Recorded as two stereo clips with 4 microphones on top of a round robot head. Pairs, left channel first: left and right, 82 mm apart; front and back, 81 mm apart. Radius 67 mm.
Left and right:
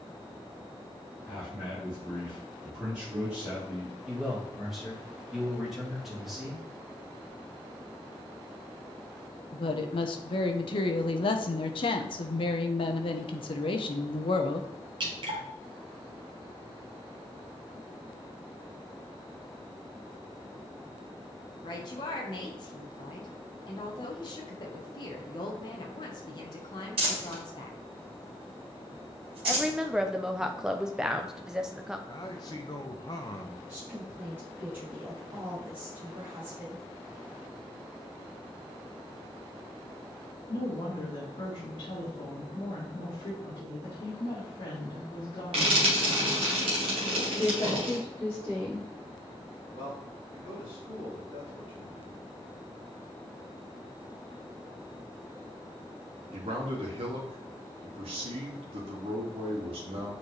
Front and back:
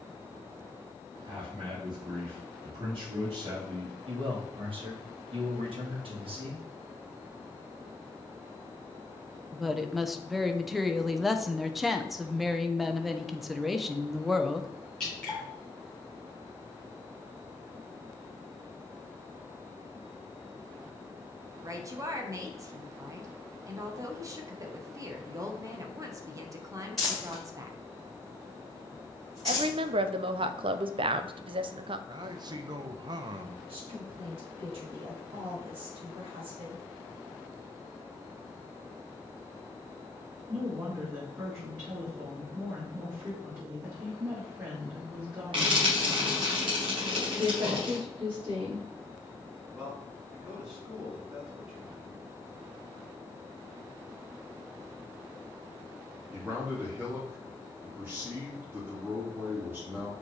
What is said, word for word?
Half mad with grief, the prince wrote sadly, "You will, Mercer. You will return her to the sea." But it must very materially lessen their chance of marrying men of any consideration in the world. "Right you are, mate," he replied. And although he shook a bit with fear, the old man at once began to climb to the dog's back. Every member of the Mohawk Club was bound to possess the cup. "I see no harm," she complained bitterly of all this to her husband. No wonder that Bertram telephoned more and more frequently that he had met a friend and was dying. The affected disdain. "Well, you go to school if that's what you want." He rounded a hillock and perceived that the roadway was now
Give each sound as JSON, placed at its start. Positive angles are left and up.
{"t": 1.3, "sound": "a man speaking", "azimuth_deg": 180, "distance_m": 3.0}
{"t": 4.0, "sound": "a man speaking", "azimuth_deg": -175, "distance_m": 2.5}
{"t": 9.5, "sound": "a woman speaking", "azimuth_deg": 95, "distance_m": 0.9}
{"t": 15.0, "sound": "dripping", "azimuth_deg": -80, "distance_m": 1.9}
{"t": 21.6, "sound": "a woman speaking", "azimuth_deg": 135, "distance_m": 1.2}
{"t": 27.0, "sound": "crumpling", "azimuth_deg": -85, "distance_m": 2.5}
{"t": 29.4, "sound": "a woman speaking", "azimuth_deg": -175, "distance_m": 0.5}
{"t": 32.1, "sound": "a man speaking", "azimuth_deg": 150, "distance_m": 0.7}
{"t": 33.7, "sound": "a woman speaking", "azimuth_deg": -160, "distance_m": 2.5}
{"t": 40.5, "sound": "a woman speaking", "azimuth_deg": 130, "distance_m": 3.5}
{"t": 45.5, "sound": "frying", "azimuth_deg": -130, "distance_m": 2.0}
{"t": 47.3, "sound": "a woman speaking", "azimuth_deg": 160, "distance_m": 2.5}
{"t": 49.7, "sound": "a man speaking", "azimuth_deg": 140, "distance_m": 3.5}
{"t": 56.3, "sound": "a man speaking", "azimuth_deg": -105, "distance_m": 2.0}